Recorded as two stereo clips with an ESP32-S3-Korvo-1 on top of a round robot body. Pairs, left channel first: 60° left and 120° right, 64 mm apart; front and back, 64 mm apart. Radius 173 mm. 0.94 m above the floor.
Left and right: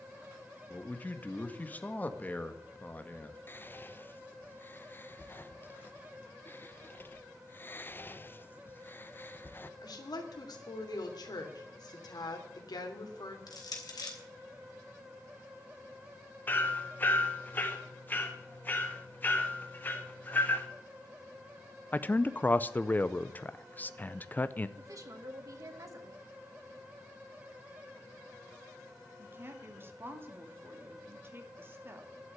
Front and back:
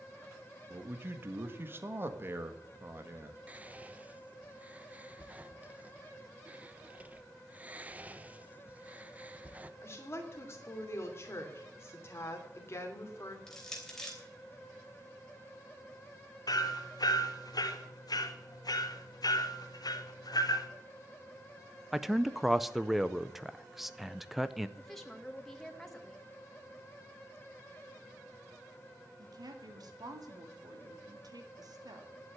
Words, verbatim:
What would you do if you saw a bear, Rod asked. I should like to explore the old church, said Tad, again referring to... I turned across the railroad tracks and cut in. The fishmonger will be here presently. He can't be responsible for you if you take the step.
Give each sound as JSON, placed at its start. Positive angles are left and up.
{"t": 0.7, "sound": "a man speaking", "azimuth_deg": 125, "distance_m": 1.6}
{"t": 3.5, "sound": "whispering", "azimuth_deg": 115, "distance_m": 1.2}
{"t": 9.8, "sound": "a woman speaking", "azimuth_deg": 50, "distance_m": 3.0}
{"t": 13.5, "sound": "crushing", "azimuth_deg": 85, "distance_m": 3.5}
{"t": 16.5, "sound": "hammering", "azimuth_deg": 0, "distance_m": 1.8}
{"t": 21.9, "sound": "a man speaking", "azimuth_deg": 95, "distance_m": 0.8}
{"t": 24.8, "sound": "a woman speaking", "azimuth_deg": -85, "distance_m": 1.9}
{"t": 29.2, "sound": "a woman speaking", "azimuth_deg": -175, "distance_m": 2.5}